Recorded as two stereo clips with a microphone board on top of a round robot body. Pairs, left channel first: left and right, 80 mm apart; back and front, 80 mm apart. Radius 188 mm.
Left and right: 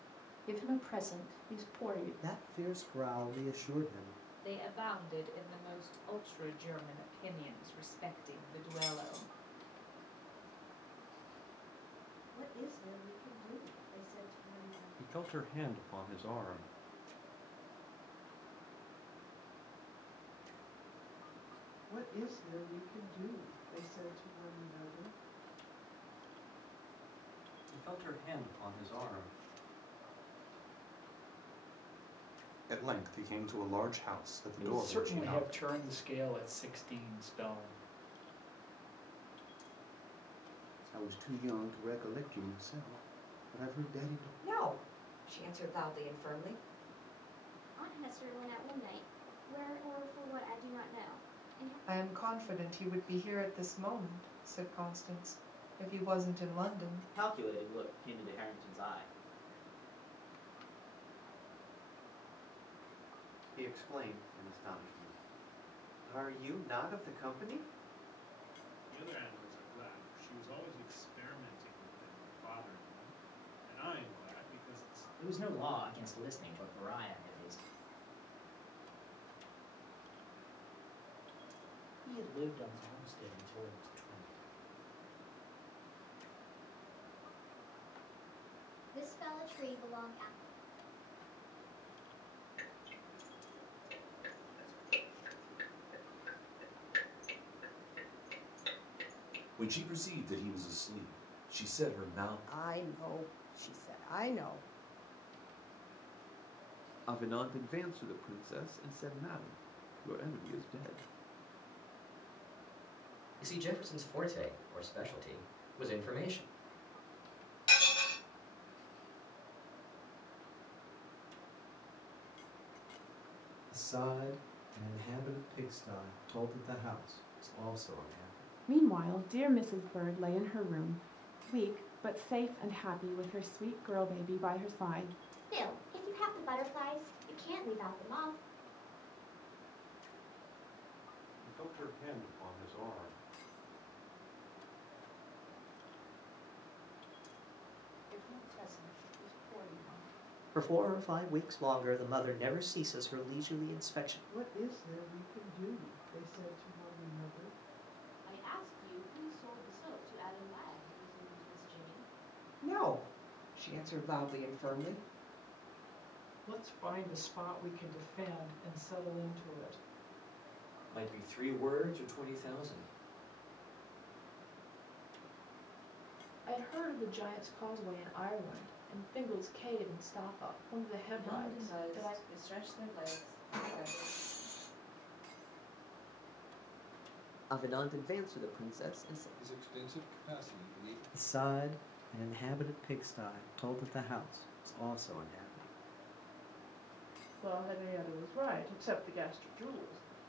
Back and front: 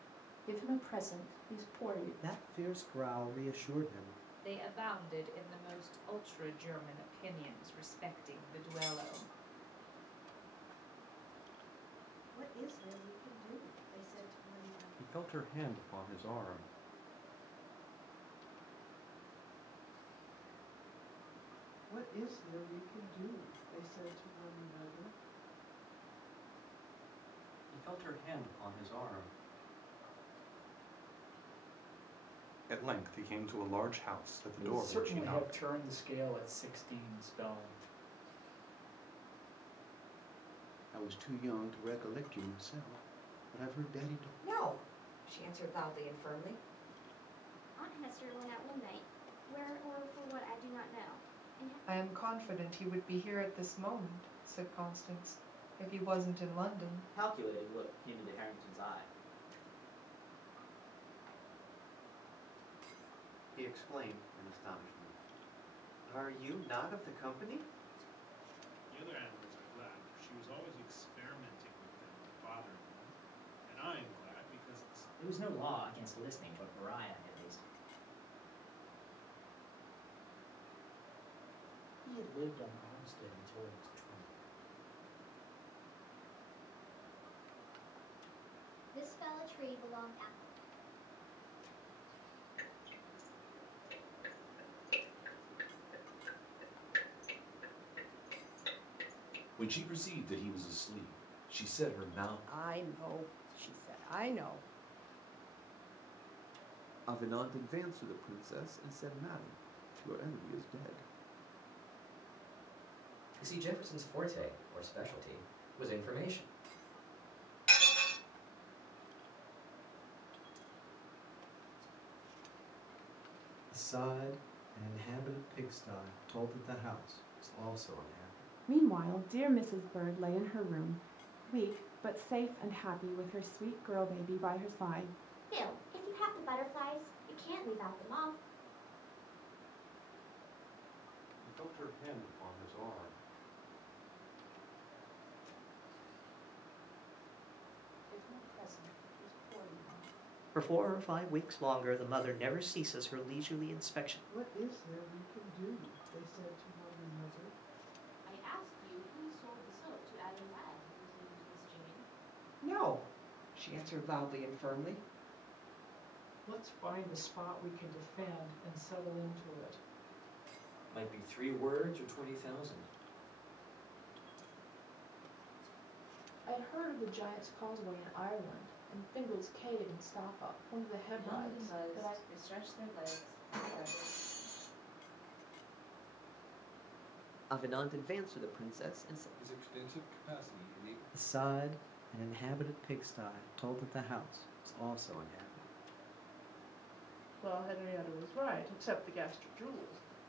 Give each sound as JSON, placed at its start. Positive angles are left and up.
{"t": 0.5, "sound": "a woman speaking", "azimuth_deg": 160, "distance_m": 0.9}
{"t": 2.2, "sound": "a man speaking", "azimuth_deg": -60, "distance_m": 0.5}
{"t": 4.4, "sound": "a woman speaking", "azimuth_deg": 80, "distance_m": 1.1}
{"t": 8.7, "sound": "keys jangling", "azimuth_deg": 135, "distance_m": 1.4}
{"t": 12.3, "sound": "a woman speaking", "azimuth_deg": 95, "distance_m": 1.6}
{"t": 15.0, "sound": "a man speaking", "azimuth_deg": 145, "distance_m": 0.5}
{"t": 21.9, "sound": "a woman speaking", "azimuth_deg": 105, "distance_m": 1.8}
{"t": 27.7, "sound": "a man speaking", "azimuth_deg": 100, "distance_m": 1.9}
{"t": 32.7, "sound": "a man speaking", "azimuth_deg": -60, "distance_m": 0.6}
{"t": 34.6, "sound": "a man speaking", "azimuth_deg": 0, "distance_m": 1.0}
{"t": 40.9, "sound": "a man speaking", "azimuth_deg": -80, "distance_m": 0.7}
{"t": 44.4, "sound": "a woman speaking", "azimuth_deg": 130, "distance_m": 1.6}
{"t": 47.8, "sound": "a woman speaking", "azimuth_deg": -115, "distance_m": 0.6}
{"t": 51.9, "sound": "a woman speaking", "azimuth_deg": -55, "distance_m": 0.9}
{"t": 57.2, "sound": "a man speaking", "azimuth_deg": 140, "distance_m": 1.0}
{"t": 63.6, "sound": "a man speaking", "azimuth_deg": -135, "distance_m": 1.1}
{"t": 68.9, "sound": "a man speaking", "azimuth_deg": 100, "distance_m": 1.2}
{"t": 75.2, "sound": "a man speaking", "azimuth_deg": 125, "distance_m": 1.4}
{"t": 82.0, "sound": "a man speaking", "azimuth_deg": 150, "distance_m": 2.0}
{"t": 88.9, "sound": "a woman speaking", "azimuth_deg": 140, "distance_m": 1.9}
{"t": 92.6, "sound": "dripping", "azimuth_deg": 130, "distance_m": 1.6}
{"t": 99.6, "sound": "a man speaking", "azimuth_deg": -115, "distance_m": 0.8}
{"t": 102.5, "sound": "a woman speaking", "azimuth_deg": 60, "distance_m": 0.5}
{"t": 107.1, "sound": "a man speaking", "azimuth_deg": 20, "distance_m": 0.5}
{"t": 113.4, "sound": "a man speaking", "azimuth_deg": 5, "distance_m": 1.4}
{"t": 117.7, "sound": "dishes clattering", "azimuth_deg": 105, "distance_m": 0.7}
{"t": 123.7, "sound": "a man speaking", "azimuth_deg": -80, "distance_m": 1.0}
{"t": 128.7, "sound": "a woman speaking", "azimuth_deg": -35, "distance_m": 0.6}
{"t": 135.5, "sound": "a woman speaking", "azimuth_deg": 130, "distance_m": 1.5}
{"t": 141.4, "sound": "a man speaking", "azimuth_deg": 120, "distance_m": 1.6}
{"t": 148.1, "sound": "a woman speaking", "azimuth_deg": 20, "distance_m": 1.3}
{"t": 150.6, "sound": "a man speaking", "azimuth_deg": -75, "distance_m": 0.6}
{"t": 154.3, "sound": "a woman speaking", "azimuth_deg": 85, "distance_m": 1.1}
{"t": 158.3, "sound": "a woman speaking", "azimuth_deg": 80, "distance_m": 1.5}
{"t": 162.6, "sound": "a woman speaking", "azimuth_deg": 70, "distance_m": 1.0}
{"t": 166.5, "sound": "a woman speaking", "azimuth_deg": 145, "distance_m": 2.0}
{"t": 170.9, "sound": "a man speaking", "azimuth_deg": 110, "distance_m": 1.4}
{"t": 176.5, "sound": "a woman speaking", "azimuth_deg": 155, "distance_m": 1.9}
{"t": 181.1, "sound": "a woman speaking", "azimuth_deg": 110, "distance_m": 1.6}
{"t": 183.1, "sound": "a clunk", "azimuth_deg": 125, "distance_m": 1.4}
{"t": 187.5, "sound": "a man speaking", "azimuth_deg": 100, "distance_m": 0.6}
{"t": 189.4, "sound": "a man speaking", "azimuth_deg": -60, "distance_m": 0.8}
{"t": 191.1, "sound": "a man speaking", "azimuth_deg": 50, "distance_m": 0.6}
{"t": 197.4, "sound": "a woman speaking", "azimuth_deg": -95, "distance_m": 0.8}